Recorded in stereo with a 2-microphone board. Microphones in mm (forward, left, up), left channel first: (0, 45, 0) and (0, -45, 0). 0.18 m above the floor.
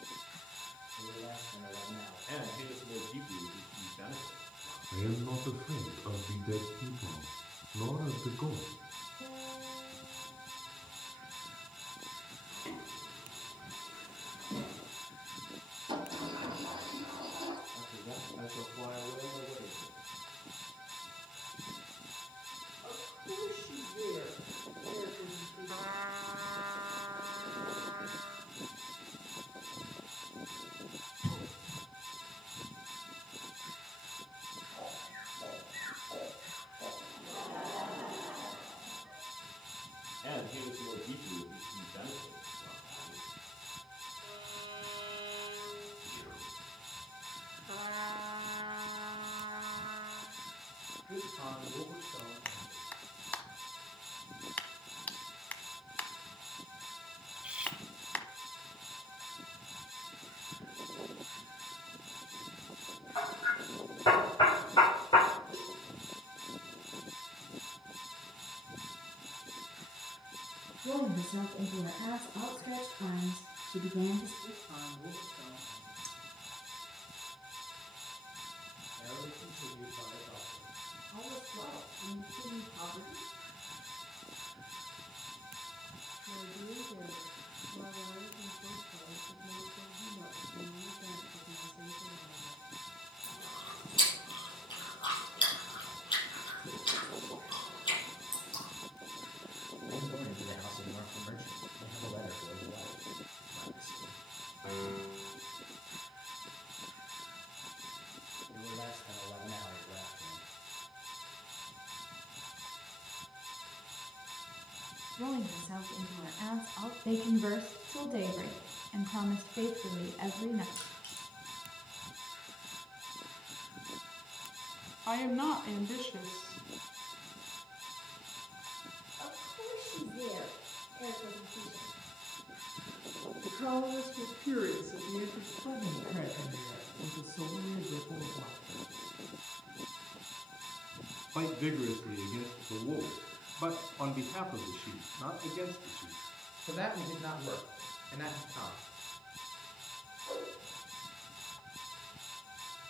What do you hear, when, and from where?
1.0 s a man speaking: 40° left (ahead or behind), 7 m
2.3 s a man speaking: centre (ahead or behind), 3 m
4.9 s a man speaking: 15° right (ahead or behind), 1.4 m
9.2 s a guitar: 65° left (ahead or behind), 5.5 m
12.5 s footsteps: 10° left (ahead or behind), 4.5 m; by 14.9 s 5° right (ahead or behind), 4 m
15.9 s a sliding door: 65° right (ahead or behind), 1.4 m
17.7 s a man speaking: 30° left (ahead or behind), 3.5 m
22.8 s a woman speaking: 35° right (ahead or behind), 4 m
25.7 s a trumpet: 40° right (ahead or behind), 0.5 m
31.2 s a cough: 20° left (ahead or behind), 1.1 m
34.7 s snoring: 10° left (ahead or behind), 5.5 m
37.0 s laughter: 10° right (ahead or behind), 1.9 m
40.2 s a man speaking: 35° left (ahead or behind), 4 m
44.2 s a violin: 70° right (ahead or behind), 1.7 m
46.1 s whispering: 30° left (ahead or behind), 4.5 m
47.7 s a trumpet: 80° right, 0.5 m
51.1 s a man speaking: centre (ahead or behind), 5 m
52.5 s a clap: 15° left (ahead or behind), 0.8 m
57.4 s cutlery clinking: 15° right (ahead or behind), 0.7 m
63.1 s hammering: 55° left (ahead or behind), 6.5 m
65.5 s a cowbell: 40° right (ahead or behind), 2.5 m
70.8 s a woman speaking: 55° right (ahead or behind), 3.5 m
74.4 s a man speaking: 40° right (ahead or behind), 2.5 m
76.0 s dishes clattering: 35° right (ahead or behind), 0.8 m
79.0 s a man speaking: 50° left (ahead or behind), 4 m
81.1 s a woman speaking: 55° right (ahead or behind), 3 m
86.3 s a woman speaking: 20° right (ahead or behind), 3 m
93.2 s chewing: 65° left (ahead or behind), 6 m
99.9 s a man speaking: 50° left (ahead or behind), 2.5 m
104.6 s a piano: 55° left (ahead or behind), 6 m
108.5 s a man speaking: 5° left (ahead or behind), 3.5 m
115.2 s a woman speaking: 20° right (ahead or behind), 1.1 m
117.0 s a woman speaking: 15° right (ahead or behind), 1.3 m
120.8 s crushing: 25° left (ahead or behind), 2.5 m
125.1 s a woman speaking: 5° left (ahead or behind), 1.1 m
129.2 s a woman speaking: 35° left (ahead or behind), 3.5 m
133.4 s a woman speaking: 25° right (ahead or behind), 3 m
135.6 s a woman speaking: 25° left (ahead or behind), 1.2 m
141.3 s a man speaking: 10° right (ahead or behind), 1.3 m
146.7 s a man speaking: 5° right (ahead or behind), 3 m
150.3 s a whoosh: 15° left (ahead or behind), 3 m